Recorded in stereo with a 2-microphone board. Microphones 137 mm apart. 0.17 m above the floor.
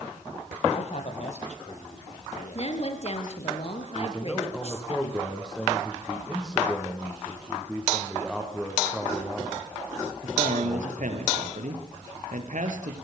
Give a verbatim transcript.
Then went down to the long high bridge. Note on the program saying that the incident music will be from the opera Traviata, performing with the Panic Company, and passed the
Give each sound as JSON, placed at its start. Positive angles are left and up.
{"t": 0.7, "sound": "a man speaking", "side_deg": 50, "distance_m": 5.0}
{"t": 2.5, "sound": "a woman speaking", "side_deg": 45, "distance_m": 4.0}
{"t": 4.0, "sound": "a man speaking", "side_deg": 5, "distance_m": 6.0}
{"t": 10.2, "sound": "a man speaking", "side_deg": -65, "distance_m": 4.0}